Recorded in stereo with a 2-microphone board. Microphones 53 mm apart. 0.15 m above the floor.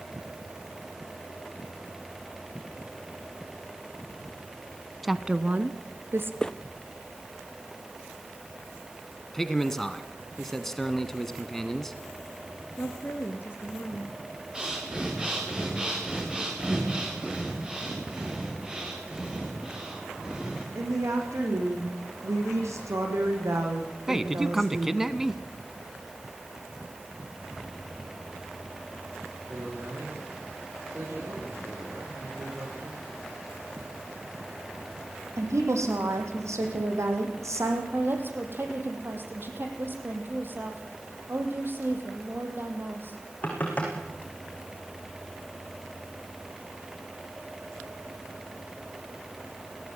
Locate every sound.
5.0 s a woman speaking: centre (ahead or behind), 1.0 m; by 6.3 s 50° right (ahead or behind), 2.5 m
6.4 s footsteps: 15° left (ahead or behind), 0.9 m
9.3 s a man speaking: 10° left (ahead or behind), 1.4 m
12.8 s a woman speaking: 40° left (ahead or behind), 2.5 m
14.5 s breathing: 15° right (ahead or behind), 7.5 m
20.8 s a woman speaking: 70° right (ahead or behind), 7 m
24.1 s a man speaking: 10° right (ahead or behind), 1.0 m
29.5 s a man speaking: 60° right (ahead or behind), 9.5 m
35.4 s a woman speaking: 70° right (ahead or behind), 6 m
37.9 s a woman speaking: 40° right (ahead or behind), 5.5 m
43.4 s knocking: 25° left (ahead or behind), 8.5 m